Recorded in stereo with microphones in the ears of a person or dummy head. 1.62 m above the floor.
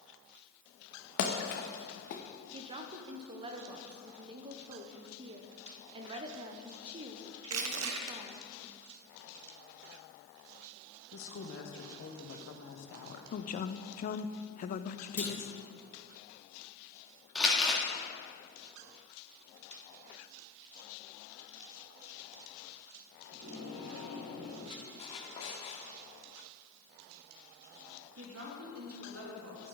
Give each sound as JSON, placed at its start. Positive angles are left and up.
{"t": 1.2, "sound": "a splash", "side_deg": 45, "distance_m": 1.2}
{"t": 2.5, "sound": "a woman speaking", "side_deg": -20, "distance_m": 0.6}
{"t": 7.4, "sound": "crushing", "side_deg": -80, "distance_m": 0.7}
{"t": 11.1, "sound": "a woman speaking", "side_deg": 70, "distance_m": 1.5}
{"t": 13.3, "sound": "a man speaking", "side_deg": 45, "distance_m": 0.6}
{"t": 15.2, "sound": "a clunk", "side_deg": 10, "distance_m": 1.3}
{"t": 17.4, "sound": "crumpling", "side_deg": 0, "distance_m": 1.8}
{"t": 23.3, "sound": "tape being pulled", "side_deg": -60, "distance_m": 4.0}
{"t": 24.6, "sound": "a squeak", "side_deg": 35, "distance_m": 1.5}
{"t": 28.2, "sound": "a woman speaking", "side_deg": -75, "distance_m": 2.0}